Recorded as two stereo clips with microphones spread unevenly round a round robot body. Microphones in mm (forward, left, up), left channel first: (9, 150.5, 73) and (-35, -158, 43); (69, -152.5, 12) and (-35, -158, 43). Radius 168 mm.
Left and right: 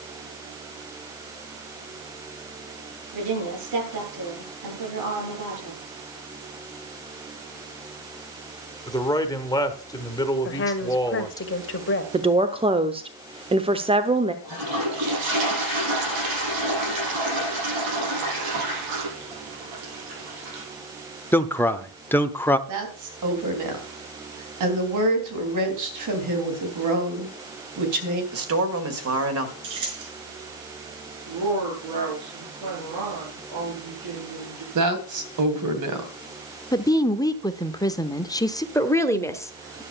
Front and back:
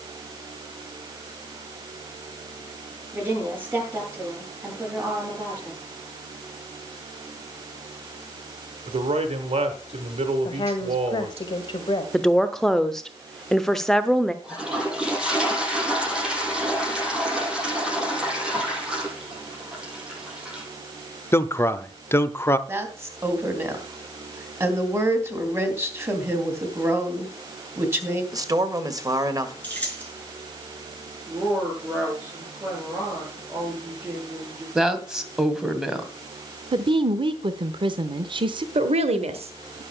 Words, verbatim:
Virginia stepped up to him and put her arm about him. To the right and left, in the middle of each wall. Her hands pressed against her breast. The door closed, and for several minutes... Don't cry. Don't cry. That's over now. And the words were wrenched from him with a groan, which made... The storeroom is far enough. Roar, grouse, and clever on, all you gave me. That's over now. But being weak with imprisonment, she... But really, miss,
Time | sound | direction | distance
3.1 | a woman speaking | 105° right | 8.5 m
8.9 | a man speaking | 160° left | 1.3 m
10.4 | a woman speaking | 35° left | 1.6 m
12.1 | a woman speaking | 50° right | 0.9 m
14.4 | a toilet flushing | 95° right | 7.5 m
21.3 | a man speaking | 5° right | 0.9 m
22.7 | a woman speaking | 105° right | 3.5 m
28.3 | a man speaking | 115° right | 2 m
29.6 | keys jangling | 70° right | 5 m
31.3 | a woman speaking | 100° right | 6.5 m
34.8 | a woman speaking | 90° right | 2.5 m
36.7 | a woman speaking | 160° left | 0.9 m
38.8 | a woman speaking | 165° left | 1.2 m